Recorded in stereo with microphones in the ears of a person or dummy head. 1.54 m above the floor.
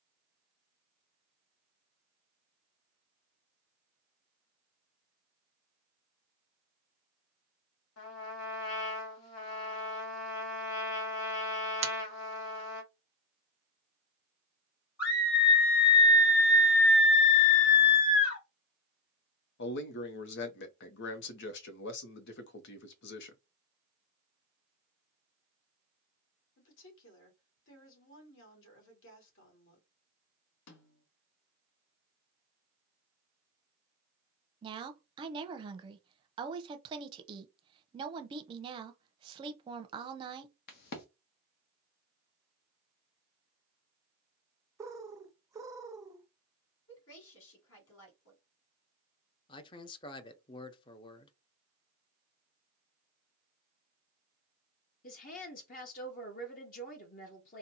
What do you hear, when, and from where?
8.0 s a trumpet: 80° left, 1.3 m
11.8 s a finger snap: 35° right (ahead or behind), 0.5 m
15.0 s a scream: 85° left, 1.8 m
19.6 s a man speaking: 65° left (ahead or behind), 0.7 m
26.6 s a woman speaking: 75° left (ahead or behind), 2.5 m
30.7 s a snare drum: 70° left (ahead or behind), 1.6 m
34.6 s a woman speaking: 25° right (ahead or behind), 0.7 m
40.7 s a crack: 60° left (ahead or behind), 1.0 m
44.8 s a bird: 15° right (ahead or behind), 0.5 m
46.9 s a woman speaking: 80° left, 2.5 m
49.5 s a man speaking: 25° left (ahead or behind), 0.6 m
55.0 s a woman speaking: 50° left (ahead or behind), 0.8 m